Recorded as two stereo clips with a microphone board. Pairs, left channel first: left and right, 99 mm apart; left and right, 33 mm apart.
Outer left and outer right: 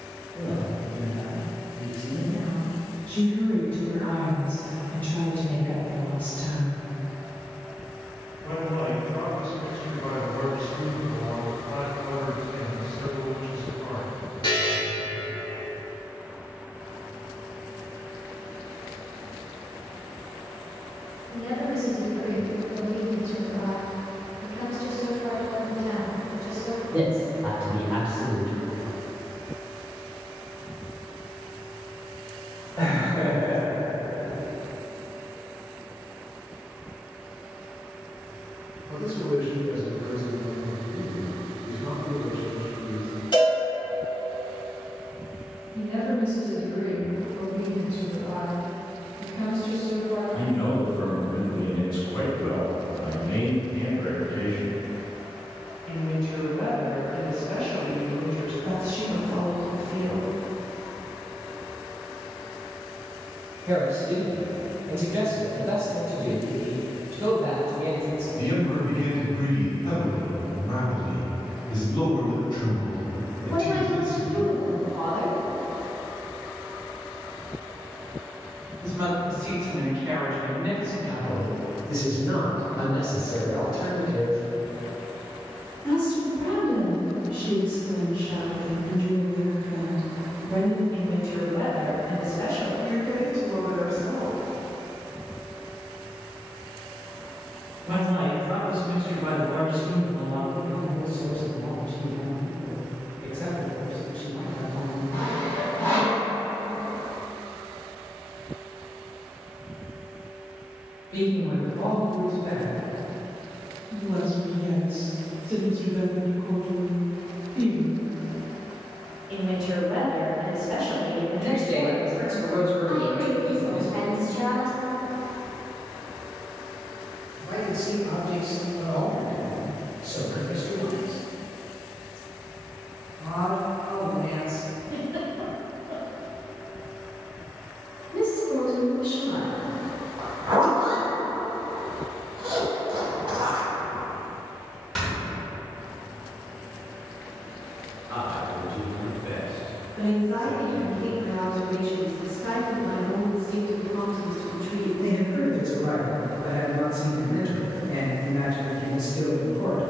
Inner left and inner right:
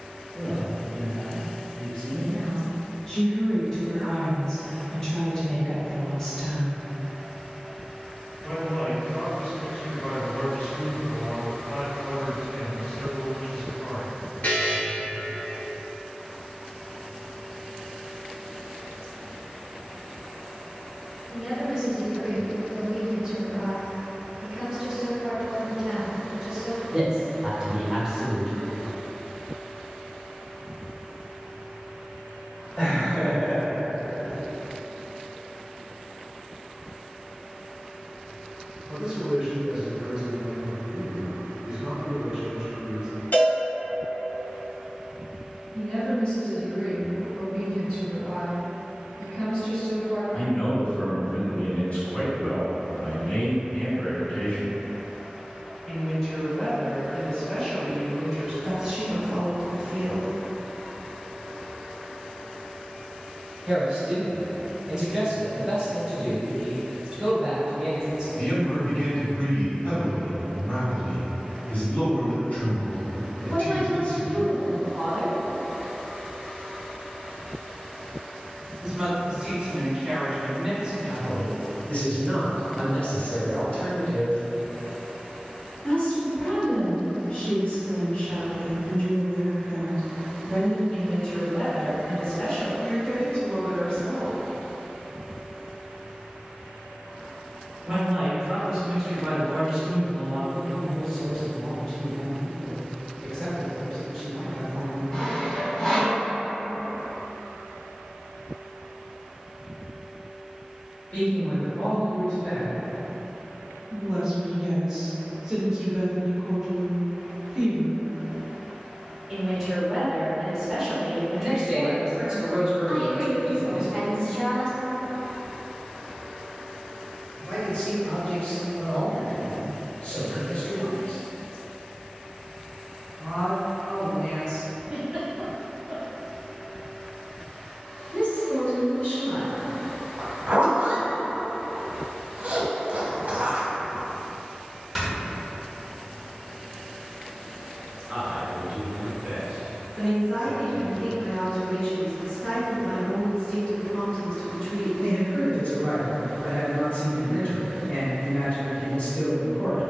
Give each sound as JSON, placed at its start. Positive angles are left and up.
{"t": 0.3, "sound": "a man speaking", "side_deg": 0, "distance_m": 1.3}
{"t": 3.1, "sound": "a woman speaking", "side_deg": 15, "distance_m": 0.8}
{"t": 8.4, "sound": "a man speaking", "side_deg": 45, "distance_m": 1.7}
{"t": 14.4, "sound": "a buzzer", "side_deg": 55, "distance_m": 0.9}
{"t": 21.3, "sound": "a woman speaking", "side_deg": -30, "distance_m": 1.0}
{"t": 26.9, "sound": "a man speaking", "side_deg": -10, "distance_m": 1.1}
{"t": 32.8, "sound": "laughter", "side_deg": 45, "distance_m": 1.9}
{"t": 38.9, "sound": "a man speaking", "side_deg": -20, "distance_m": 1.2}
{"t": 43.3, "sound": "a cowbell", "side_deg": 55, "distance_m": 1.8}
{"t": 45.7, "sound": "a woman speaking", "side_deg": 25, "distance_m": 1.7}
{"t": 50.3, "sound": "a man speaking", "side_deg": 45, "distance_m": 1.4}
{"t": 55.9, "sound": "a woman speaking", "side_deg": 10, "distance_m": 1.5}
{"t": 58.6, "sound": "a woman speaking", "side_deg": -20, "distance_m": 0.8}
{"t": 63.7, "sound": "a man speaking", "side_deg": -20, "distance_m": 1.3}
{"t": 68.4, "sound": "a man speaking", "side_deg": 50, "distance_m": 1.6}
{"t": 73.4, "sound": "a woman speaking", "side_deg": 20, "distance_m": 0.8}
{"t": 78.8, "sound": "a woman speaking", "side_deg": -30, "distance_m": 1.4}
{"t": 81.0, "sound": "a woman speaking", "side_deg": 40, "distance_m": 1.7}
{"t": 85.8, "sound": "a woman speaking", "side_deg": 50, "distance_m": 1.9}
{"t": 90.9, "sound": "a woman speaking", "side_deg": 30, "distance_m": 1.0}
{"t": 92.8, "sound": "a woman speaking", "side_deg": 30, "distance_m": 1.6}
{"t": 97.9, "sound": "a man speaking", "side_deg": -15, "distance_m": 0.8}
{"t": 100.5, "sound": "a man speaking", "side_deg": 15, "distance_m": 0.8}
{"t": 105.1, "sound": "sawing", "side_deg": 20, "distance_m": 1.0}
{"t": 111.1, "sound": "a man speaking", "side_deg": 40, "distance_m": 1.9}
{"t": 113.9, "sound": "a woman speaking", "side_deg": -20, "distance_m": 0.8}
{"t": 119.3, "sound": "a woman speaking", "side_deg": -5, "distance_m": 1.3}
{"t": 121.4, "sound": "a man speaking", "side_deg": -25, "distance_m": 1.6}
{"t": 122.9, "sound": "a woman speaking", "side_deg": 25, "distance_m": 1.2}
{"t": 127.4, "sound": "a man speaking", "side_deg": 40, "distance_m": 1.9}
{"t": 133.2, "sound": "a woman speaking", "side_deg": 15, "distance_m": 1.0}
{"t": 134.9, "sound": "a giggle", "side_deg": -30, "distance_m": 0.7}
{"t": 138.1, "sound": "a woman speaking", "side_deg": 45, "distance_m": 2.0}
{"t": 140.2, "sound": "a zipper", "side_deg": -55, "distance_m": 0.8}
{"t": 144.9, "sound": "snoring", "side_deg": 0, "distance_m": 1.0}
{"t": 148.1, "sound": "a man speaking", "side_deg": -25, "distance_m": 0.9}
{"t": 150.0, "sound": "a woman speaking", "side_deg": 25, "distance_m": 1.8}
{"t": 155.0, "sound": "a man speaking", "side_deg": 45, "distance_m": 1.3}